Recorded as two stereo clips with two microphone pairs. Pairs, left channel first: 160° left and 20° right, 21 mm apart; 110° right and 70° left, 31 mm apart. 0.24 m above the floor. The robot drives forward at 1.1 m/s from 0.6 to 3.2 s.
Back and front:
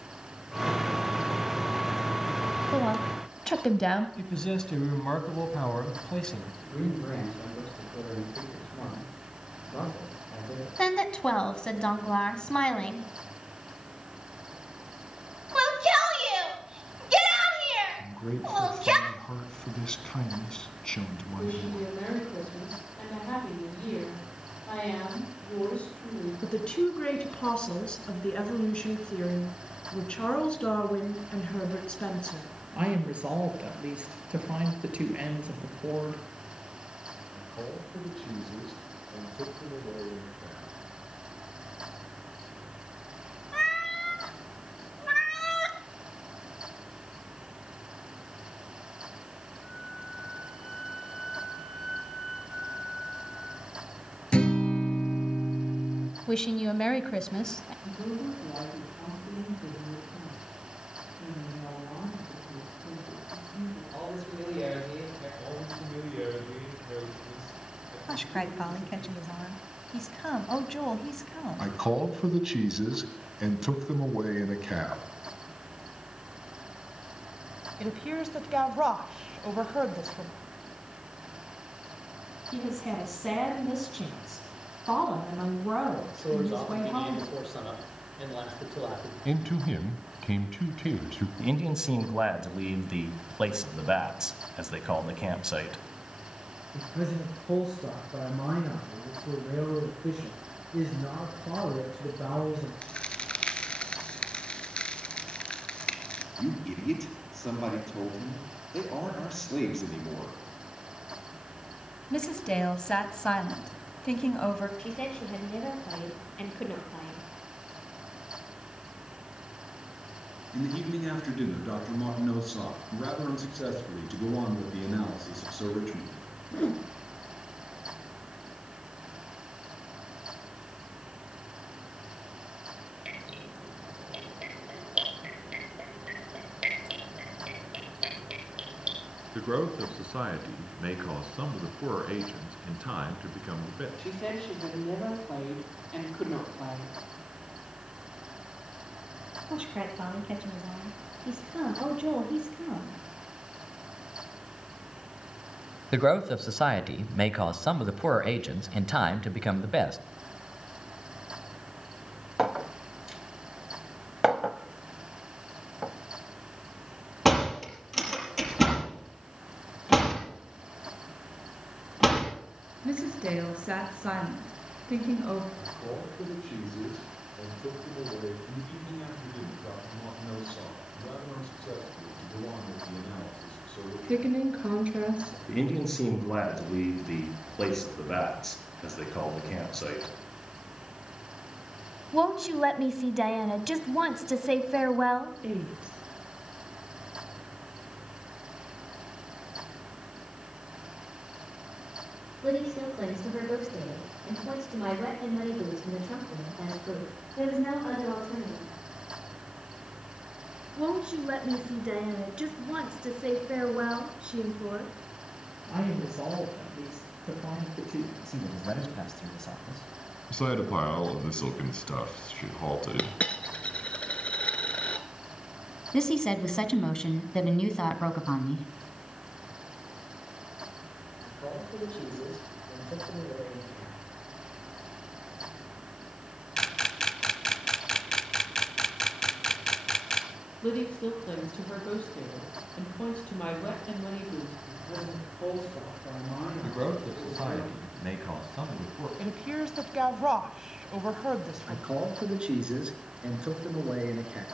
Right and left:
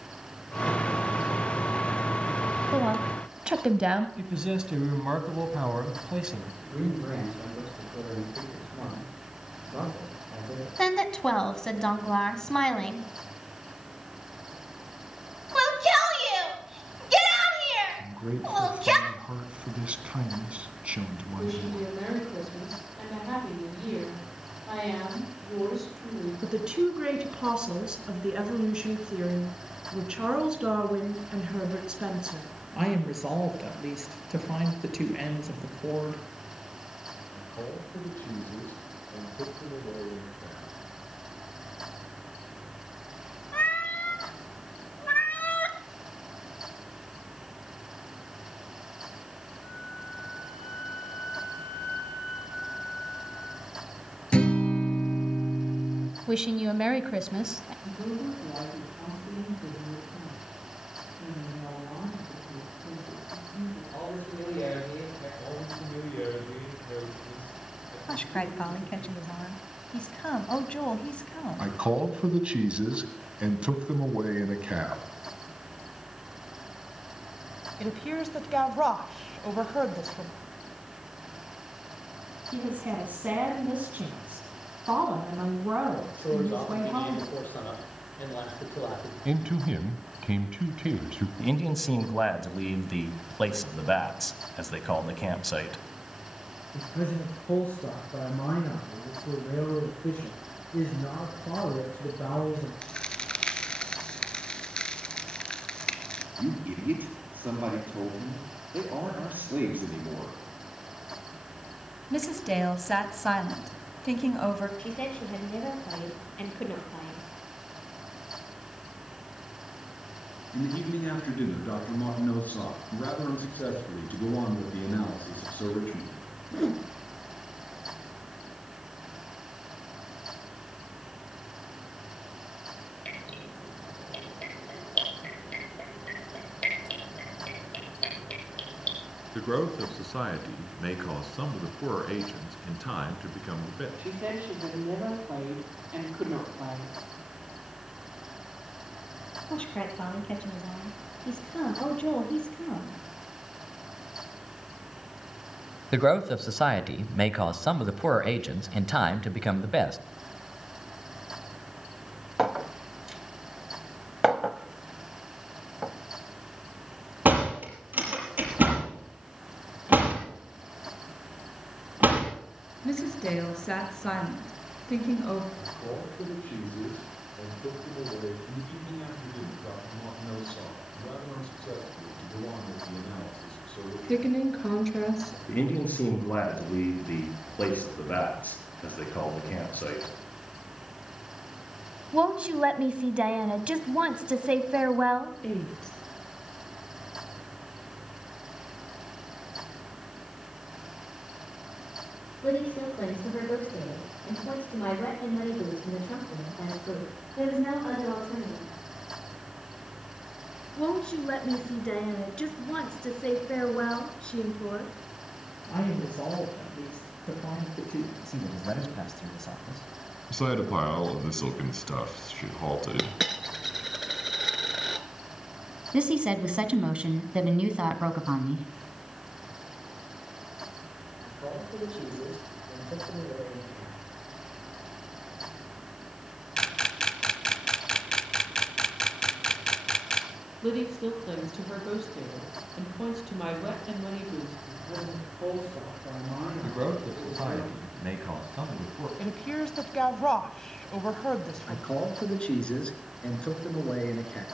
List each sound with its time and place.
2.7 s a woman speaking: 50° left, 1.2 m; by 4.1 s 95° left, 1.1 m
4.2 s a man speaking: 115° left, 1.8 m
6.6 s a man speaking: 130° left, 8.5 m
10.8 s a woman speaking: straight behind, 2.0 m
15.6 s a shout: 5° right, 1.9 m
18.0 s a man speaking: 105° left, 2 m
21.4 s a woman speaking: 155° left, 9.5 m
26.4 s a woman speaking: 125° left, 3 m
32.7 s a woman speaking: 15° right, 4.5 m
37.3 s a man speaking: 120° right, 9 m
43.5 s a cat meowing: 130° right, 1.3 m
49.6 s a flute: 110° right, 9.5 m
54.3 s a guitar: 170° right, 2 m
56.3 s a woman speaking: 115° left, 1.1 m
57.8 s a woman speaking: 160° left, 5.5 m
63.9 s a man speaking: 105° right, 7.5 m
65.4 s a man speaking: 80° right, 7 m
68.1 s a woman speaking: 135° right, 1.4 m
71.6 s a man speaking: 30° left, 1.9 m
77.8 s a woman speaking: 15° right, 1.1 m
82.5 s a woman speaking: 65° left, 2.5 m
86.2 s a man speaking: 110° right, 8.5 m
89.2 s a man speaking: 80° left, 1.0 m
91.4 s a man speaking: 30° right, 1.5 m
96.7 s a man speaking: 105° right, 3.5 m
102.8 s a crack: 175° right, 1.0 m
106.4 s a man speaking: 80° left, 6 m
112.1 s a woman speaking: 160° left, 1.6 m
114.8 s a woman speaking: 160° right, 5 m
120.5 s a man speaking: 115° right, 4 m
126.5 s a whoosh: 175° left, 2.0 m
133.1 s dripping: 65° right, 4 m
139.3 s a man speaking: 25° right, 2.5 m
144.0 s a woman speaking: 95° left, 7 m
149.5 s a woman speaking: 60° right, 5.5 m
155.9 s a man speaking: 5° right, 1.0 m
162.4 s a clink: 5° left, 0.7 m
167.2 s a door slam: 75° left, 5.5 m
172.8 s a woman speaking: 45° right, 4 m
175.6 s a man speaking: 150° right, 9 m
178.4 s a man speaking: 175° right, 9 m
184.1 s a woman speaking: 30° right, 4 m
185.5 s a man speaking: 130° right, 5 m
192.1 s a woman speaking: 50° left, 1.3 m
195.4 s a woman speaking: 50° right, 2.5 m
202.4 s a woman speaking: 95° right, 7.5 m
207.4 s a woman speaking: 175° left, 9 m
210.8 s a woman speaking: 55° right, 3 m
215.7 s a woman speaking: 90° right, 4.5 m
218.2 s a man speaking: 175° right, 1.7 m
220.3 s a man speaking: 170° left, 1.8 m
223.0 s a dropped coin: 150° left, 1.0 m
225.9 s a woman speaking: 105° left, 1.8 m
231.2 s a man speaking: 125° left, 8.5 m
236.6 s a camera shutter: 160° right, 1.2 m
240.6 s a woman speaking: 150° left, 6 m
244.7 s a man speaking: 110° left, 5.5 m
246.6 s a man speaking: 35° left, 1.9 m
249.2 s a woman speaking: 55° right, 1.1 m
251.7 s a man speaking: 60° right, 4 m